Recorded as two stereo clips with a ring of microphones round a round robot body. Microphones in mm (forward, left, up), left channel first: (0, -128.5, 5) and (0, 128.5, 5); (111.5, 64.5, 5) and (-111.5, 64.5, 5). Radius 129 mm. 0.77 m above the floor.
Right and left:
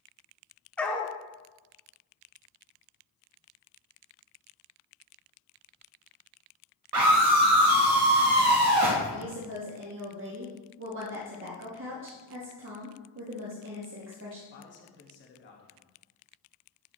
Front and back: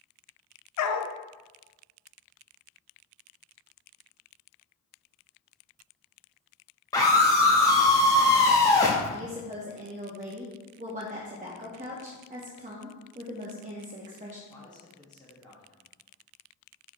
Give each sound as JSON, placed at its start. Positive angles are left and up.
{"t": 0.8, "sound": "a dog barking", "azimuth_deg": -5, "distance_m": 0.6}
{"t": 6.9, "sound": "a scream", "azimuth_deg": 75, "distance_m": 0.9}
{"t": 9.1, "sound": "a woman speaking", "azimuth_deg": 125, "distance_m": 1.0}
{"t": 14.5, "sound": "a man speaking", "azimuth_deg": -65, "distance_m": 1.1}